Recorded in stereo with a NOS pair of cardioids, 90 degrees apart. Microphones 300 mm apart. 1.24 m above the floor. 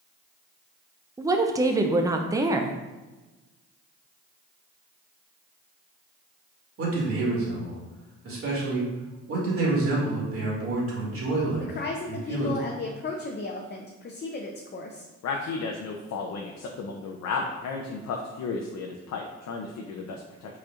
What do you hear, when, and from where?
1.2 s a woman speaking: 10° right, 0.5 m
6.8 s a man speaking: 50° right, 2.5 m
11.6 s a woman speaking: 35° left, 0.6 m
15.2 s a man speaking: 65° left, 0.7 m